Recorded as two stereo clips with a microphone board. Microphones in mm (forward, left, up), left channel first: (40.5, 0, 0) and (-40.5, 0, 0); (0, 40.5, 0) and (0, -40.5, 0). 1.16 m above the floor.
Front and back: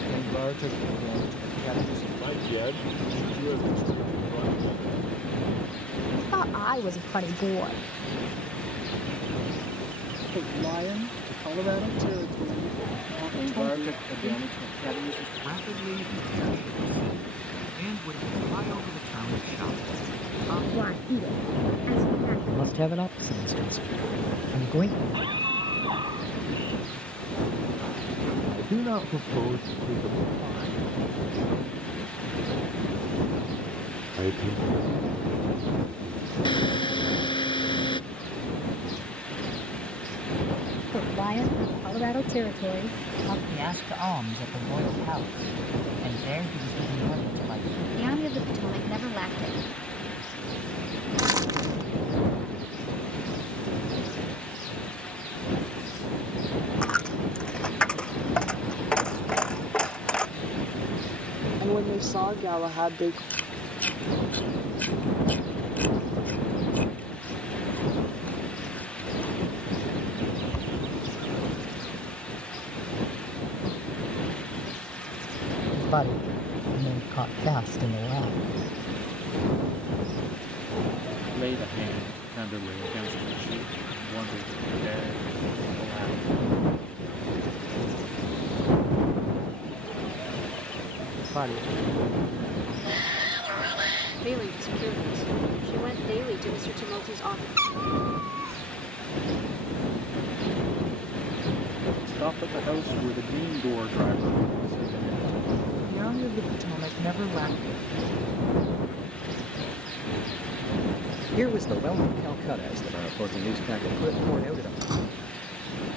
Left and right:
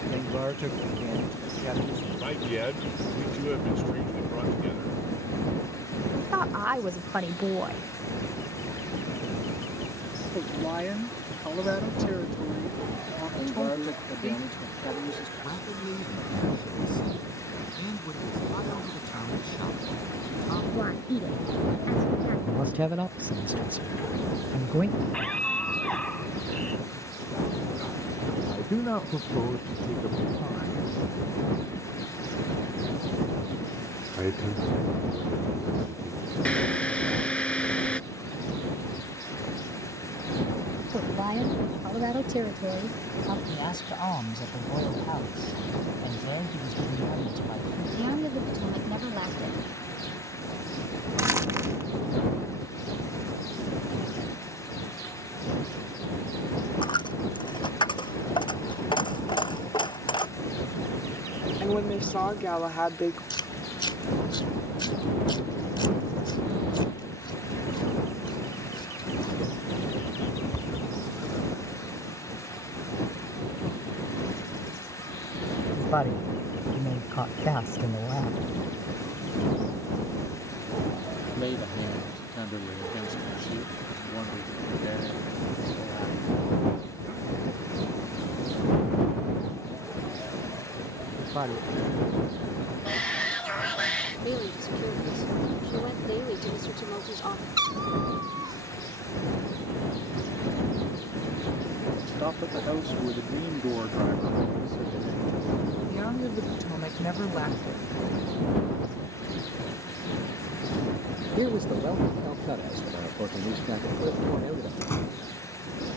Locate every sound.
0.1 s a man speaking: 35° right
2.2 s a man speaking: 5° left
6.2 s a woman speaking: 25° right
10.3 s a woman speaking: 175° left
13.4 s a man speaking: 70° left
15.4 s a man speaking: 110° left
20.7 s a woman speaking: 50° left
22.5 s a man speaking: 45° right
25.0 s a scream: 165° left
28.5 s a man speaking: 155° left
34.2 s a man speaking: 150° right
36.5 s a drill: 15° left
40.9 s a woman speaking: 60° right
43.5 s a man speaking: 115° left
48.0 s a woman speaking: 95° right
51.2 s crumpling: 140° right
56.8 s a dropped coin: 80° left
61.6 s a woman speaking: 160° left
63.3 s chewing: 70° left
70.5 s a cupboard door: 50° left
75.8 s a woman speaking: 30° left
81.3 s a man speaking: 115° left
91.2 s a woman speaking: 120° right
92.8 s a shout: 160° left
94.2 s a woman speaking: 105° left
97.6 s a cat meowing: 125° right
102.1 s a man speaking: 125° right
105.9 s a woman speaking: 140° left
111.4 s a man speaking: 85° right
114.8 s a door slam: 145° left